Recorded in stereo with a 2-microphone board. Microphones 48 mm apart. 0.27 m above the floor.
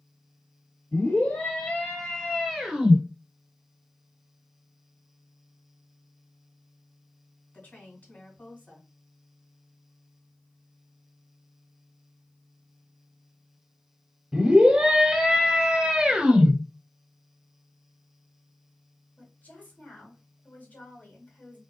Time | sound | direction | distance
0.9 | a scream | 35° left (ahead or behind) | 1.5 m
7.5 | a woman speaking | 35° left (ahead or behind) | 2.5 m
14.3 | a scream | 15° right (ahead or behind) | 1.1 m
19.2 | a woman speaking | 35° left (ahead or behind) | 1.8 m